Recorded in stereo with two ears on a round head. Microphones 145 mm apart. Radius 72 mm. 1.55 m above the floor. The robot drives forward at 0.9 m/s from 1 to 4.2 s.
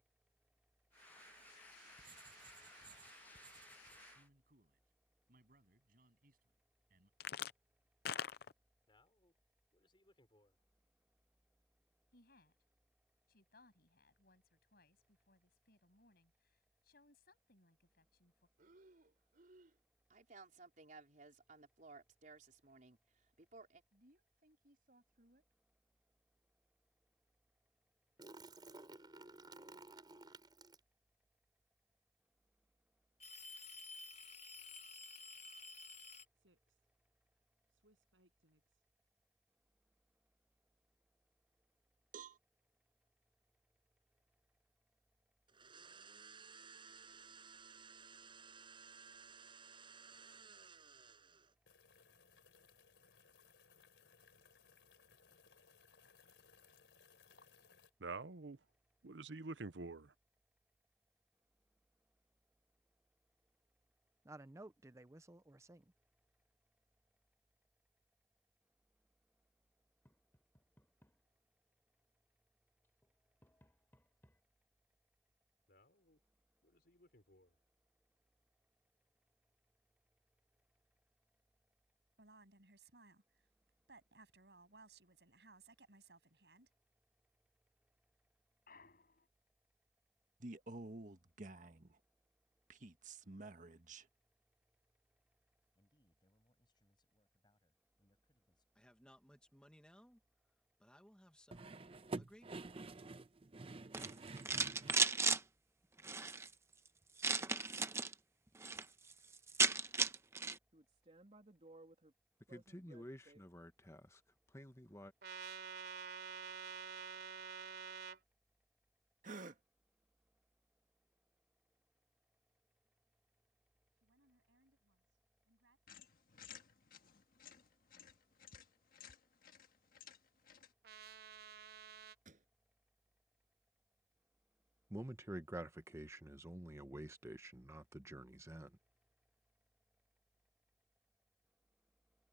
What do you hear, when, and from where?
2.0 s writing: 30° right (ahead or behind); by 4.0 s 25° right (ahead or behind)
4.2 s a man speaking: 55° right (ahead or behind)
7.2 s a crack: 65° left (ahead or behind)
8.9 s a man speaking: 30° left (ahead or behind)
12.1 s a woman speaking: 65° left (ahead or behind)
18.6 s breathing: 55° right (ahead or behind)
20.1 s a woman speaking: 50° right (ahead or behind)
23.9 s a woman speaking: 55° right (ahead or behind)
28.2 s a splash: 25° right (ahead or behind)
33.2 s a phone ringing: 40° left (ahead or behind)
36.4 s a woman speaking: 90° right
42.1 s a cowbell: 50° right (ahead or behind)
45.5 s a blender: 30° right (ahead or behind)
51.7 s boiling: 80° left
58.0 s a man speaking: 80° right
64.2 s a man speaking: 20° right (ahead or behind)
70.0 s tapping: 15° left (ahead or behind)
75.7 s a man speaking: 65° left (ahead or behind)
82.2 s a woman speaking: 70° right (ahead or behind)
88.7 s a clunk: 55° left (ahead or behind)
90.4 s a man speaking: 50° right (ahead or behind)
95.8 s a man speaking: 25° left (ahead or behind)
98.8 s a man speaking: 5° left (ahead or behind)
101.5 s cutlery clinking: 35° right (ahead or behind)
103.9 s a rattle: 15° right (ahead or behind)
110.7 s a woman speaking: 40° right (ahead or behind)
112.4 s a man speaking: 15° left (ahead or behind)
115.2 s a trumpet: 70° right (ahead or behind)
119.2 s a gasp: 50° right (ahead or behind)
123.9 s a woman speaking: 90° right
125.9 s a squeak: 55° left (ahead or behind)
130.8 s a trumpet: 65° right (ahead or behind)
132.2 s a pop: 50° right (ahead or behind)
134.9 s a man speaking: 15° right (ahead or behind)